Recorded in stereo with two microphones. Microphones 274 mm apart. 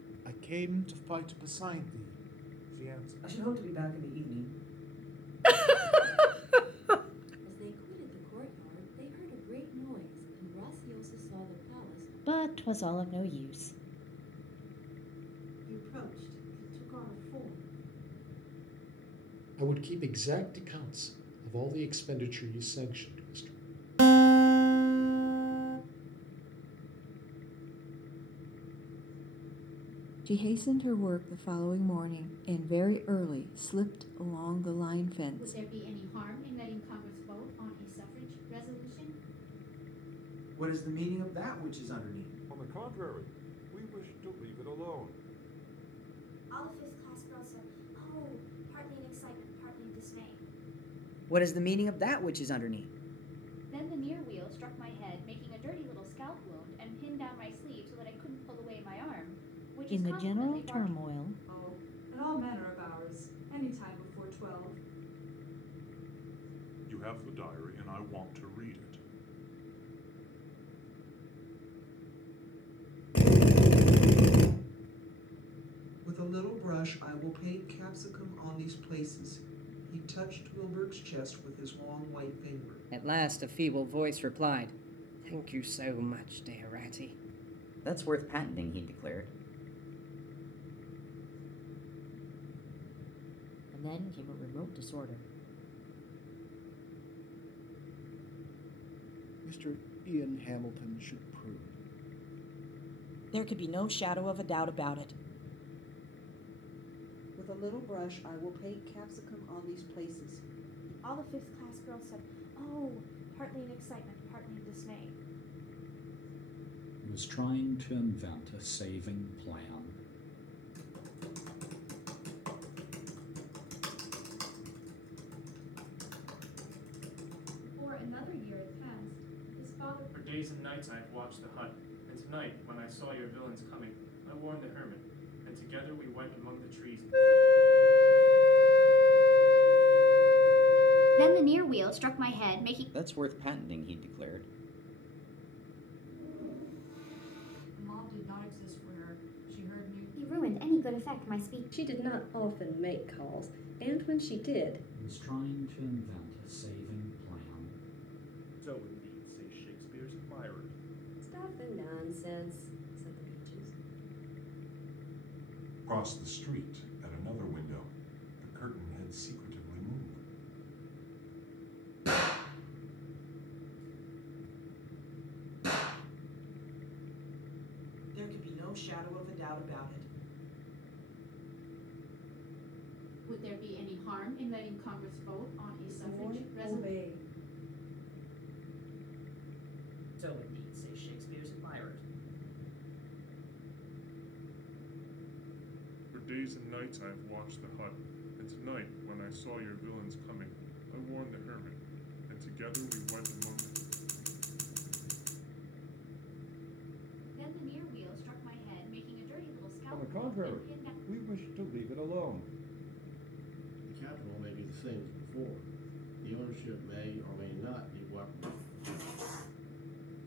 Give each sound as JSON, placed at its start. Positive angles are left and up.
{"t": 0.2, "sound": "a man speaking", "side_deg": -30, "distance_m": 0.6}
{"t": 3.2, "sound": "a man speaking", "side_deg": -35, "distance_m": 4.5}
{"t": 5.4, "sound": "a giggle", "side_deg": -5, "distance_m": 0.5}
{"t": 7.5, "sound": "a woman speaking", "side_deg": -35, "distance_m": 2.0}
{"t": 12.3, "sound": "a woman speaking", "side_deg": 25, "distance_m": 0.7}
{"t": 15.7, "sound": "a woman speaking", "side_deg": -80, "distance_m": 6.0}
{"t": 19.6, "sound": "a man speaking", "side_deg": -30, "distance_m": 1.5}
{"t": 24.0, "sound": "a guitar", "side_deg": -65, "distance_m": 0.8}
{"t": 30.3, "sound": "a woman speaking", "side_deg": 15, "distance_m": 0.6}
{"t": 35.4, "sound": "a woman speaking", "side_deg": -30, "distance_m": 2.5}
{"t": 40.6, "sound": "a man speaking", "side_deg": -45, "distance_m": 4.5}
{"t": 42.5, "sound": "a man speaking", "side_deg": -5, "distance_m": 1.6}
{"t": 46.5, "sound": "a woman speaking", "side_deg": -55, "distance_m": 5.5}
{"t": 51.3, "sound": "a man speaking", "side_deg": 35, "distance_m": 0.6}
{"t": 53.7, "sound": "a woman speaking", "side_deg": 5, "distance_m": 2.0}
{"t": 59.9, "sound": "a woman speaking", "side_deg": 25, "distance_m": 0.5}
{"t": 61.5, "sound": "a woman speaking", "side_deg": -75, "distance_m": 2.5}
{"t": 66.9, "sound": "a man speaking", "side_deg": 0, "distance_m": 2.0}
{"t": 73.2, "sound": "a drill", "side_deg": 55, "distance_m": 1.5}
{"t": 76.0, "sound": "a woman speaking", "side_deg": -75, "distance_m": 3.0}
{"t": 82.9, "sound": "a man speaking", "side_deg": -30, "distance_m": 0.6}
{"t": 87.8, "sound": "a man speaking", "side_deg": 10, "distance_m": 1.1}
{"t": 93.7, "sound": "a man speaking", "side_deg": 15, "distance_m": 0.8}
{"t": 99.5, "sound": "a man speaking", "side_deg": 30, "distance_m": 0.7}
{"t": 103.3, "sound": "a man speaking", "side_deg": 20, "distance_m": 0.6}
{"t": 107.4, "sound": "a woman speaking", "side_deg": 15, "distance_m": 1.1}
{"t": 111.0, "sound": "a woman speaking", "side_deg": 5, "distance_m": 1.4}
{"t": 117.0, "sound": "a man speaking", "side_deg": 40, "distance_m": 1.0}
{"t": 120.8, "sound": "typing on a keyboard", "side_deg": -80, "distance_m": 4.0}
{"t": 127.6, "sound": "a woman speaking", "side_deg": -70, "distance_m": 4.0}
{"t": 130.1, "sound": "a man speaking", "side_deg": -50, "distance_m": 5.0}
{"t": 137.1, "sound": "a flute", "side_deg": 40, "distance_m": 1.0}
{"t": 141.2, "sound": "a woman speaking", "side_deg": -60, "distance_m": 1.2}
{"t": 142.9, "sound": "a man speaking", "side_deg": -20, "distance_m": 0.8}
{"t": 146.0, "sound": "a toilet flushing", "side_deg": -85, "distance_m": 4.5}
{"t": 147.7, "sound": "a woman speaking", "side_deg": -80, "distance_m": 5.0}
{"t": 150.2, "sound": "a woman speaking", "side_deg": 10, "distance_m": 2.5}
{"t": 151.7, "sound": "a woman speaking", "side_deg": 30, "distance_m": 1.8}
{"t": 155.0, "sound": "a man speaking", "side_deg": -65, "distance_m": 3.5}
{"t": 158.6, "sound": "a man speaking", "side_deg": 5, "distance_m": 1.5}
{"t": 161.2, "sound": "a woman speaking", "side_deg": -10, "distance_m": 3.0}
{"t": 165.9, "sound": "a man speaking", "side_deg": -40, "distance_m": 4.0}
{"t": 172.1, "sound": "a gunshot", "side_deg": -65, "distance_m": 3.0}
{"t": 178.2, "sound": "a man speaking", "side_deg": -70, "distance_m": 4.0}
{"t": 183.2, "sound": "a woman speaking", "side_deg": -50, "distance_m": 3.5}
{"t": 185.9, "sound": "a woman speaking", "side_deg": -30, "distance_m": 3.5}
{"t": 190.2, "sound": "a man speaking", "side_deg": -60, "distance_m": 3.5}
{"t": 196.1, "sound": "a man speaking", "side_deg": -40, "distance_m": 1.2}
{"t": 202.7, "sound": "scissors", "side_deg": -65, "distance_m": 1.6}
{"t": 207.3, "sound": "a woman speaking", "side_deg": -60, "distance_m": 5.0}
{"t": 209.9, "sound": "a man speaking", "side_deg": -30, "distance_m": 0.8}
{"t": 213.9, "sound": "a man speaking", "side_deg": -45, "distance_m": 5.0}
{"t": 218.3, "sound": "crushing", "side_deg": -50, "distance_m": 4.0}